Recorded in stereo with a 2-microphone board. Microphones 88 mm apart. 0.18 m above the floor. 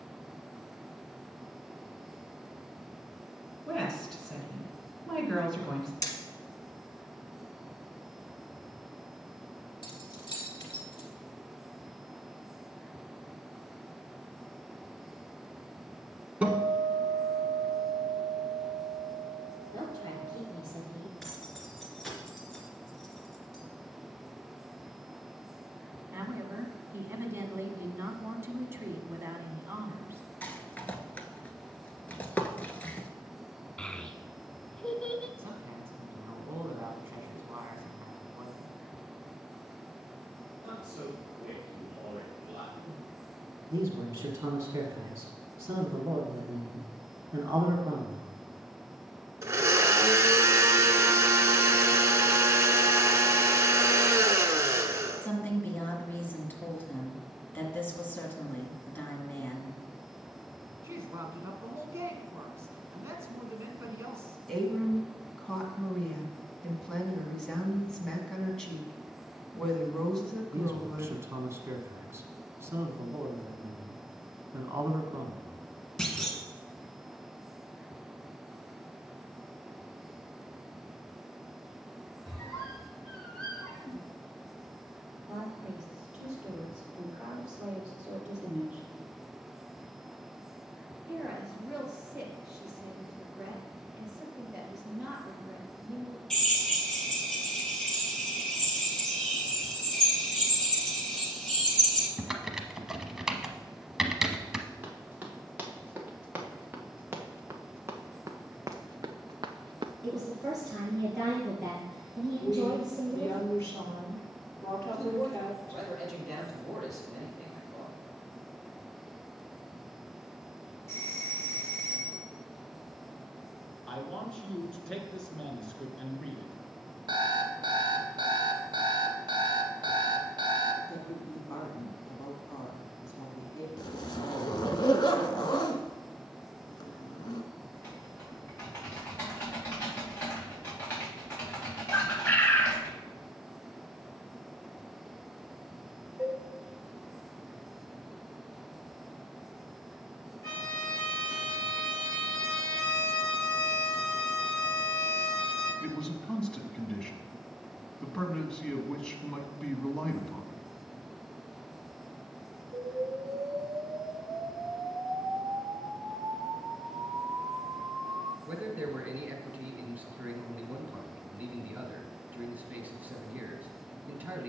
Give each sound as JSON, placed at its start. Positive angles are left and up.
{"t": 3.7, "sound": "a woman speaking", "side_deg": 5, "distance_m": 2.0}
{"t": 6.0, "sound": "hammering", "side_deg": 45, "distance_m": 1.2}
{"t": 9.8, "sound": "keys jangling", "side_deg": 65, "distance_m": 2.0}
{"t": 16.4, "sound": "a guitar", "side_deg": -15, "distance_m": 1.2}
{"t": 19.7, "sound": "a woman speaking", "side_deg": 40, "distance_m": 3.0}
{"t": 21.2, "sound": "keys jangling", "side_deg": 5, "distance_m": 2.0}
{"t": 26.1, "sound": "a woman speaking", "side_deg": -30, "distance_m": 1.2}
{"t": 30.4, "sound": "a rattle", "side_deg": 20, "distance_m": 0.8}
{"t": 33.8, "sound": "a child speaking", "side_deg": 10, "distance_m": 0.8}
{"t": 35.4, "sound": "a man speaking", "side_deg": -30, "distance_m": 1.4}
{"t": 40.6, "sound": "a man speaking", "side_deg": -10, "distance_m": 3.5}
{"t": 43.7, "sound": "a man speaking", "side_deg": -35, "distance_m": 1.4}
{"t": 49.4, "sound": "a blender", "side_deg": -35, "distance_m": 0.8}
{"t": 55.2, "sound": "a woman speaking", "side_deg": 25, "distance_m": 1.6}
{"t": 60.8, "sound": "a woman speaking", "side_deg": -30, "distance_m": 1.7}
{"t": 64.5, "sound": "a woman speaking", "side_deg": 5, "distance_m": 1.5}
{"t": 70.5, "sound": "a man speaking", "side_deg": -30, "distance_m": 1.3}
{"t": 76.0, "sound": "a clunk", "side_deg": 5, "distance_m": 1.2}
{"t": 82.2, "sound": "a squeak", "side_deg": 10, "distance_m": 2.5}
{"t": 85.3, "sound": "a woman speaking", "side_deg": -10, "distance_m": 4.0}
{"t": 91.1, "sound": "a woman speaking", "side_deg": -5, "distance_m": 3.5}
{"t": 96.3, "sound": "a drill", "side_deg": 5, "distance_m": 1.6}
{"t": 102.2, "sound": "typing on a keyboard", "side_deg": -5, "distance_m": 0.8}
{"t": 104.8, "sound": "running footsteps", "side_deg": -20, "distance_m": 3.0}
{"t": 110.0, "sound": "a woman speaking", "side_deg": 0, "distance_m": 3.0}
{"t": 112.4, "sound": "a woman speaking", "side_deg": 25, "distance_m": 4.0}
{"t": 114.9, "sound": "a man speaking", "side_deg": 0, "distance_m": 4.0}
{"t": 120.9, "sound": "a doorbell", "side_deg": 30, "distance_m": 2.0}
{"t": 123.9, "sound": "a man speaking", "side_deg": 10, "distance_m": 1.9}
{"t": 127.1, "sound": "an alarm clock", "side_deg": -70, "distance_m": 1.3}
{"t": 130.9, "sound": "a woman speaking", "side_deg": 40, "distance_m": 1.3}
{"t": 133.8, "sound": "a zipper", "side_deg": 60, "distance_m": 0.8}
{"t": 137.7, "sound": "typing on a keyboard", "side_deg": 25, "distance_m": 4.0}
{"t": 141.9, "sound": "a bird", "side_deg": 25, "distance_m": 0.8}
{"t": 146.2, "sound": "dishes clattering", "side_deg": -20, "distance_m": 1.0}
{"t": 150.4, "sound": "a violin", "side_deg": 30, "distance_m": 4.5}
{"t": 155.8, "sound": "a man speaking", "side_deg": 10, "distance_m": 1.2}
{"t": 162.7, "sound": "an explosion", "side_deg": -40, "distance_m": 0.6}
{"t": 168.5, "sound": "a man speaking", "side_deg": -20, "distance_m": 1.6}